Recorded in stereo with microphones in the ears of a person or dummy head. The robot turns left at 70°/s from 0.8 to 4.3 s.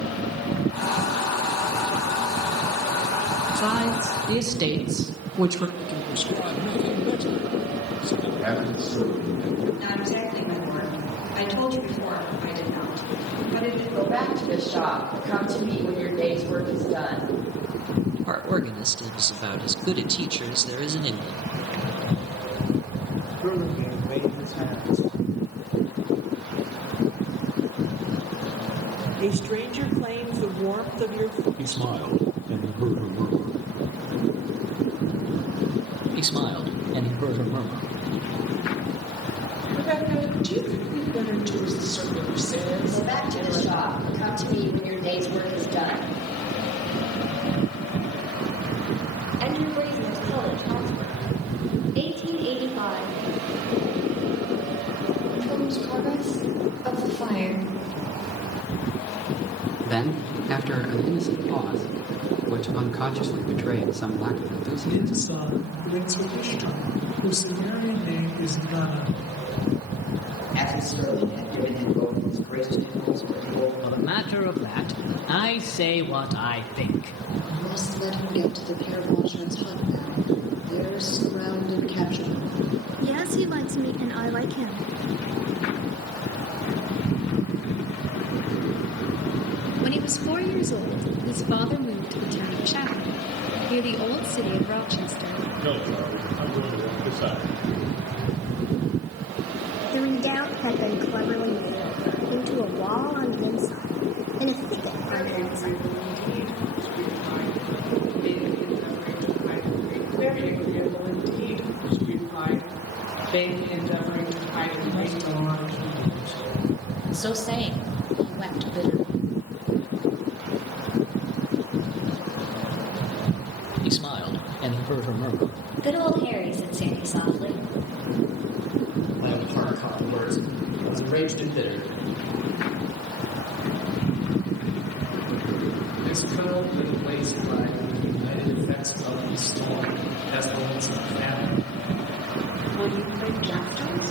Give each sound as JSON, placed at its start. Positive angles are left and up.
{"t": 3.5, "sound": "a woman speaking", "azimuth_deg": 15, "distance_m": 0.7}
{"t": 5.8, "sound": "a man speaking", "side_deg": 30, "distance_m": 0.7}
{"t": 8.4, "sound": "a man speaking", "side_deg": -10, "distance_m": 5.0}
{"t": 9.8, "sound": "a woman speaking", "side_deg": 60, "distance_m": 6.5}
{"t": 13.9, "sound": "a woman speaking", "side_deg": -5, "distance_m": 4.5}
{"t": 18.3, "sound": "a man speaking", "side_deg": -25, "distance_m": 0.7}
{"t": 23.4, "sound": "a man speaking", "side_deg": 15, "distance_m": 2.5}
{"t": 29.2, "sound": "a woman speaking", "side_deg": -25, "distance_m": 0.9}
{"t": 31.6, "sound": "a man speaking", "side_deg": -30, "distance_m": 0.8}
{"t": 36.2, "sound": "a man speaking", "side_deg": -30, "distance_m": 1.0}
{"t": 39.8, "sound": "a woman speaking", "side_deg": 0, "distance_m": 4.0}
{"t": 42.9, "sound": "a woman speaking", "side_deg": 40, "distance_m": 4.0}
{"t": 49.4, "sound": "a woman speaking", "side_deg": -35, "distance_m": 2.0}
{"t": 55.3, "sound": "a woman speaking", "side_deg": 0, "distance_m": 4.5}
{"t": 59.9, "sound": "a man speaking", "side_deg": 0, "distance_m": 1.4}
{"t": 64.8, "sound": "a woman speaking", "side_deg": 75, "distance_m": 3.5}
{"t": 70.5, "sound": "a man speaking", "side_deg": 35, "distance_m": 8.0}
{"t": 73.8, "sound": "a man speaking", "side_deg": 70, "distance_m": 0.5}
{"t": 77.4, "sound": "a woman speaking", "side_deg": 25, "distance_m": 2.5}
{"t": 83.0, "sound": "a woman speaking", "side_deg": -50, "distance_m": 0.7}
{"t": 89.8, "sound": "a woman speaking", "side_deg": 40, "distance_m": 0.8}
{"t": 95.6, "sound": "a man speaking", "side_deg": -50, "distance_m": 1.3}
{"t": 99.9, "sound": "a woman speaking", "side_deg": 15, "distance_m": 0.7}
{"t": 105.1, "sound": "a woman speaking", "side_deg": 70, "distance_m": 4.5}
{"t": 110.2, "sound": "a woman speaking", "side_deg": 35, "distance_m": 3.5}
{"t": 114.8, "sound": "a man speaking", "side_deg": 75, "distance_m": 1.5}
{"t": 117.0, "sound": "a woman speaking", "side_deg": 0, "distance_m": 1.5}
{"t": 123.8, "sound": "a man speaking", "side_deg": 25, "distance_m": 1.0}
{"t": 125.8, "sound": "a woman speaking", "side_deg": 35, "distance_m": 3.5}
{"t": 129.2, "sound": "a man speaking", "side_deg": 80, "distance_m": 4.0}
{"t": 136.0, "sound": "a man speaking", "side_deg": 60, "distance_m": 5.5}
{"t": 142.8, "sound": "a woman speaking", "side_deg": 10, "distance_m": 2.0}